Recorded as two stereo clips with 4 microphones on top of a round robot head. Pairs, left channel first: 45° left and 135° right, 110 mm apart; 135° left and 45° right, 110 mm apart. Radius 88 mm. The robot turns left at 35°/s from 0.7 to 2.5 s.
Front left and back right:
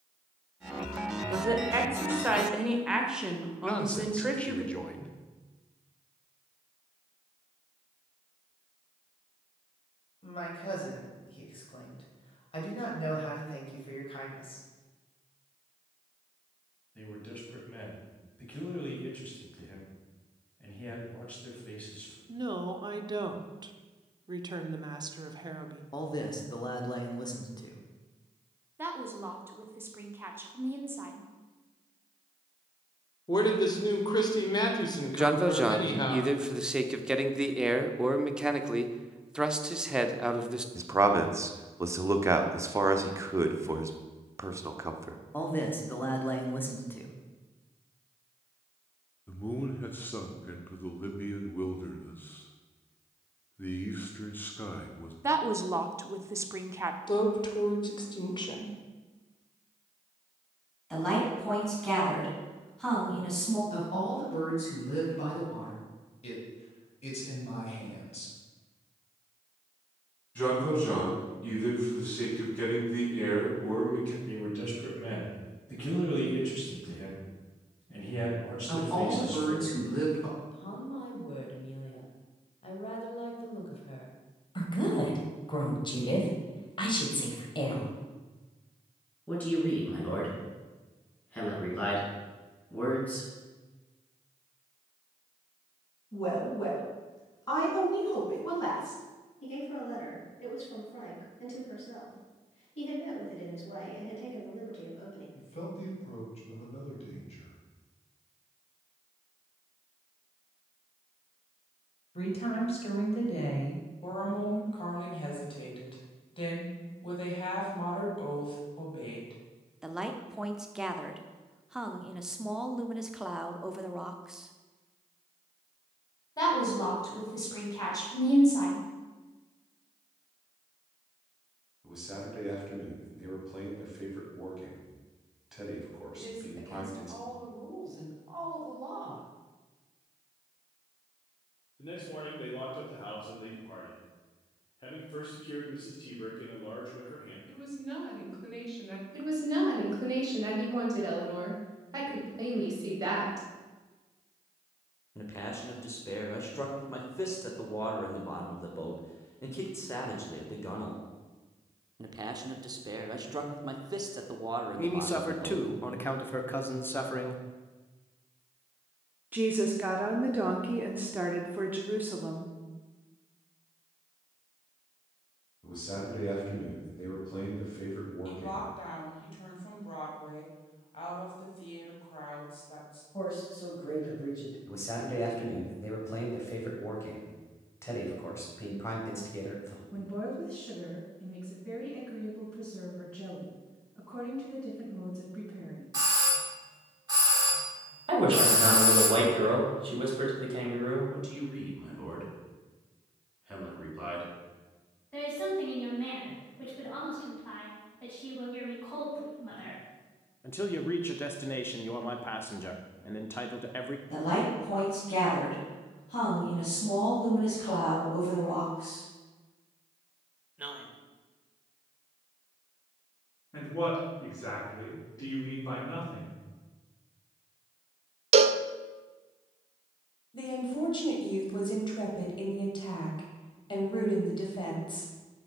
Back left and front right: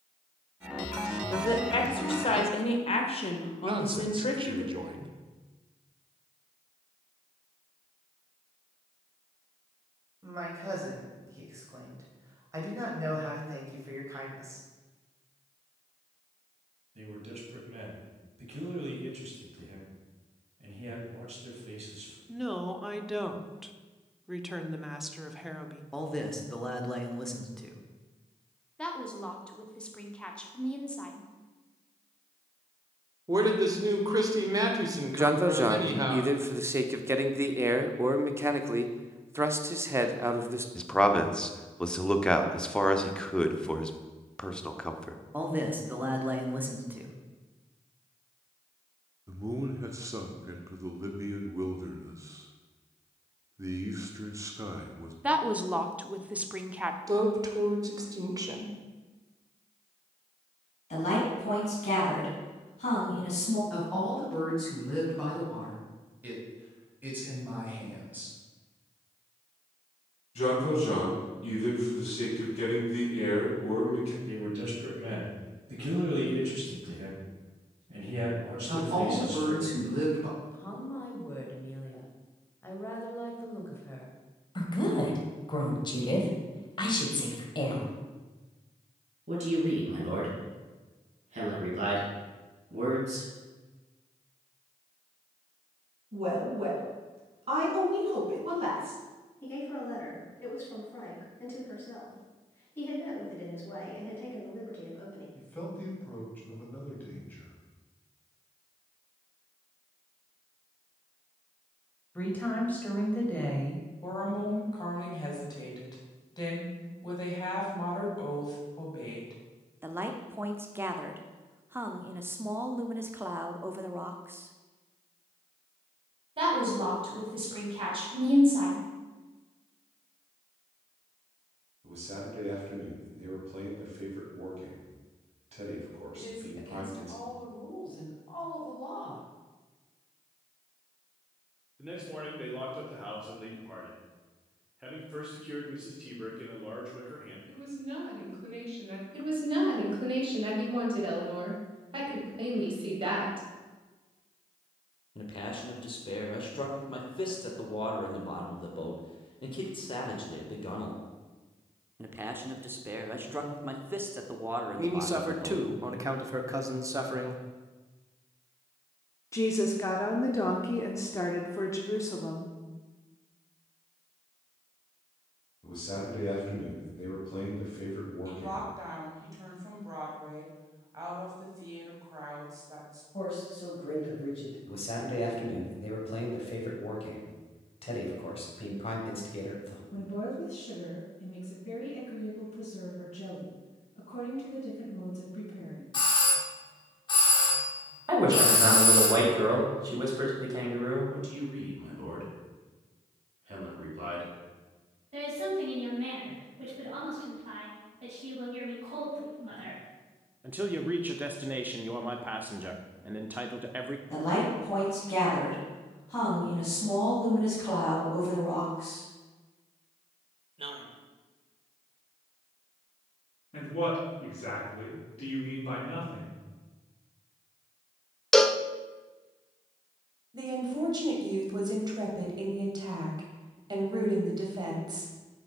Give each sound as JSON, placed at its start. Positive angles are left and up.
{"t": 1.3, "sound": "a woman speaking", "azimuth_deg": -175, "distance_m": 1.4}
{"t": 3.6, "sound": "a man speaking", "azimuth_deg": -30, "distance_m": 1.1}
{"t": 10.2, "sound": "a man speaking", "azimuth_deg": 15, "distance_m": 2.5}
{"t": 16.9, "sound": "a man speaking", "azimuth_deg": -30, "distance_m": 2.5}
{"t": 22.3, "sound": "a woman speaking", "azimuth_deg": -130, "distance_m": 0.9}
{"t": 25.9, "sound": "a man speaking", "azimuth_deg": 50, "distance_m": 1.5}
{"t": 28.8, "sound": "a woman speaking", "azimuth_deg": -160, "distance_m": 1.4}
{"t": 33.3, "sound": "a man speaking", "azimuth_deg": 5, "distance_m": 1.5}
{"t": 35.2, "sound": "a man speaking", "azimuth_deg": -60, "distance_m": 0.8}
{"t": 40.8, "sound": "a man speaking", "azimuth_deg": -150, "distance_m": 0.9}
{"t": 45.3, "sound": "a man speaking", "azimuth_deg": 0, "distance_m": 1.5}
{"t": 49.3, "sound": "a man speaking", "azimuth_deg": -10, "distance_m": 1.0}
{"t": 55.2, "sound": "a woman speaking", "azimuth_deg": -110, "distance_m": 0.9}
{"t": 57.1, "sound": "a woman speaking", "azimuth_deg": 5, "distance_m": 1.5}
{"t": 60.9, "sound": "a woman speaking", "azimuth_deg": 130, "distance_m": 4.5}
{"t": 63.7, "sound": "a woman speaking", "azimuth_deg": 50, "distance_m": 3.5}
{"t": 66.2, "sound": "a man speaking", "azimuth_deg": 25, "distance_m": 3.0}
{"t": 70.3, "sound": "a man speaking", "azimuth_deg": 125, "distance_m": 3.5}
{"t": 74.2, "sound": "a man speaking", "azimuth_deg": -25, "distance_m": 4.5}
{"t": 78.7, "sound": "a woman speaking", "azimuth_deg": -35, "distance_m": 4.5}
{"t": 80.4, "sound": "a woman speaking", "azimuth_deg": 65, "distance_m": 2.0}
{"t": 84.5, "sound": "a woman speaking", "azimuth_deg": 90, "distance_m": 2.0}
{"t": 89.3, "sound": "a man speaking", "azimuth_deg": -30, "distance_m": 4.0}
{"t": 96.1, "sound": "a woman speaking", "azimuth_deg": -10, "distance_m": 4.0}
{"t": 99.4, "sound": "a woman speaking", "azimuth_deg": 65, "distance_m": 4.5}
{"t": 105.3, "sound": "a man speaking", "azimuth_deg": 60, "distance_m": 3.5}
{"t": 112.2, "sound": "a woman speaking", "azimuth_deg": 60, "distance_m": 2.5}
{"t": 114.0, "sound": "a woman speaking", "azimuth_deg": 85, "distance_m": 3.0}
{"t": 119.8, "sound": "a woman speaking", "azimuth_deg": -60, "distance_m": 0.8}
{"t": 126.4, "sound": "a woman speaking", "azimuth_deg": -10, "distance_m": 2.5}
{"t": 131.8, "sound": "a man speaking", "azimuth_deg": -50, "distance_m": 3.5}
{"t": 136.1, "sound": "a woman speaking", "azimuth_deg": 170, "distance_m": 2.5}
{"t": 141.8, "sound": "a man speaking", "azimuth_deg": 35, "distance_m": 1.7}
{"t": 147.5, "sound": "a woman speaking", "azimuth_deg": -45, "distance_m": 3.5}
{"t": 149.1, "sound": "a woman speaking", "azimuth_deg": -80, "distance_m": 3.0}
{"t": 155.2, "sound": "a man speaking", "azimuth_deg": 105, "distance_m": 1.3}
{"t": 162.0, "sound": "a man speaking", "azimuth_deg": -105, "distance_m": 1.0}
{"t": 164.8, "sound": "a man speaking", "azimuth_deg": -10, "distance_m": 1.1}
{"t": 169.3, "sound": "a woman speaking", "azimuth_deg": 165, "distance_m": 1.0}
{"t": 175.6, "sound": "a man speaking", "azimuth_deg": 90, "distance_m": 3.0}
{"t": 178.2, "sound": "a woman speaking", "azimuth_deg": 10, "distance_m": 3.0}
{"t": 183.1, "sound": "a man speaking", "azimuth_deg": 100, "distance_m": 3.0}
{"t": 184.7, "sound": "a man speaking", "azimuth_deg": 110, "distance_m": 2.5}
{"t": 189.9, "sound": "a woman speaking", "azimuth_deg": 130, "distance_m": 3.5}
{"t": 195.9, "sound": "a doorbell", "azimuth_deg": 175, "distance_m": 2.5}
{"t": 198.1, "sound": "a man speaking", "azimuth_deg": -100, "distance_m": 2.5}
{"t": 201.1, "sound": "a man speaking", "azimuth_deg": -50, "distance_m": 4.0}
{"t": 205.1, "sound": "a woman speaking", "azimuth_deg": -30, "distance_m": 3.5}
{"t": 210.4, "sound": "a man speaking", "azimuth_deg": 5, "distance_m": 0.8}
{"t": 214.1, "sound": "a woman speaking", "azimuth_deg": 65, "distance_m": 3.0}
{"t": 220.6, "sound": "a man speaking", "azimuth_deg": -60, "distance_m": 1.5}
{"t": 223.5, "sound": "a man speaking", "azimuth_deg": 105, "distance_m": 4.0}
{"t": 228.3, "sound": "a cowbell", "azimuth_deg": -140, "distance_m": 0.5}
{"t": 230.3, "sound": "a woman speaking", "azimuth_deg": 5, "distance_m": 2.5}